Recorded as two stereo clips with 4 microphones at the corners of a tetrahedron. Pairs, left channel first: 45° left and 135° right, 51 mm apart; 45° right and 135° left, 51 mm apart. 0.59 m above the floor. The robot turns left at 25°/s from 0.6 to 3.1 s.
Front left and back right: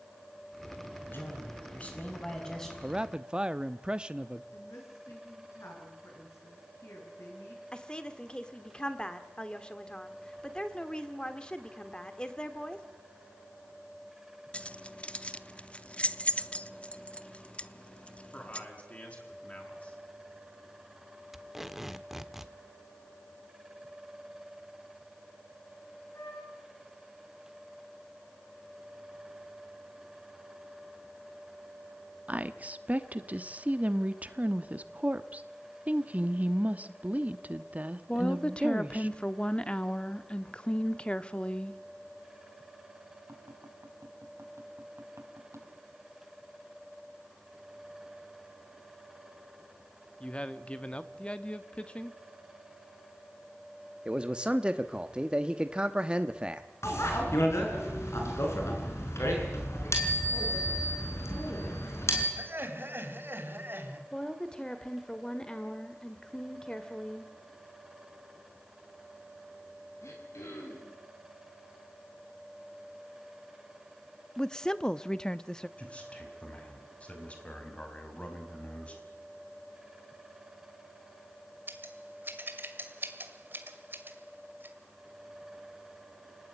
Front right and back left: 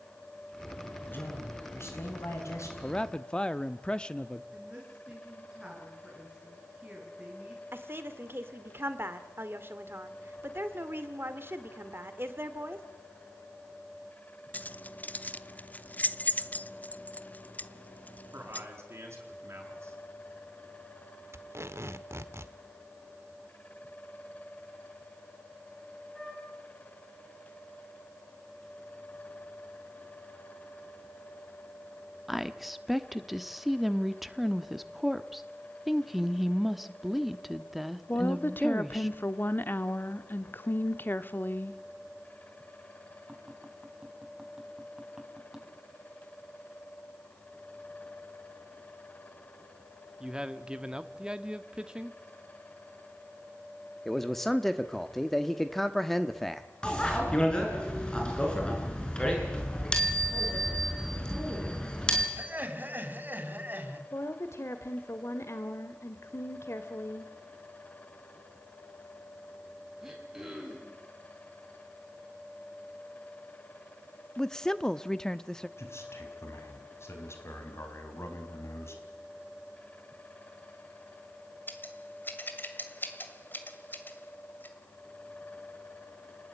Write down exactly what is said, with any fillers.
John, restrained by a gesture. A rapid-fire impression of a... In this speaking pattern, for instance, here, they meet... I say this in case we become bad, Alyosha went on. But there's no reason why we should become bad, is there, boys? Her eyes danced with malice. I expected to see them return with his corpse, thinking he must bleed to death. Boil the terrapin for one hour and clean carefully. You hadn't given up the idea of pitching? It was with some difficulty that he could comprehend the fact. You want to do it? Um, go for it. Ready? Boil the terrapin for one hour and clean carefully. With simples, returned the servant. Just take the man, said Miss Berengaria, rubbing her nose.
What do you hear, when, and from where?
1.1 s a man speaking: 5° left, 6 m; by 2.7 s 35° right, 6 m
2.8 s a man speaking: 80° right, 0.6 m; by 4.4 s 85° right, 0.6 m
4.5 s a woman speaking: 65° left, 6.5 m
7.7 s a woman speaking: 115° left, 2 m
14.5 s keys jangling: 5° right, 0.8 m
18.3 s a man speaking: 105° left, 8 m
21.3 s tape being pulled: 140° left, 1.1 m
26.1 s a flute: 35° left, 8 m
32.3 s a woman speaking: 140° right, 1.1 m
38.1 s a woman speaking: 15° right, 1.0 m
43.3 s tapping: 140° right, 4 m
50.2 s a man speaking: 85° left, 1.0 m
54.0 s a man speaking: 120° right, 1.1 m
56.8 s a bicycle bell: 30° left, 5.5 m
62.4 s laughter: 175° right, 4 m
64.1 s a woman speaking: 25° right, 1.7 m
70.0 s throat clearing: 55° left, 6 m
74.4 s a woman speaking: 5° left, 0.6 m
75.8 s a man speaking: 15° right, 4.5 m
81.7 s scissors: 90° right, 2.5 m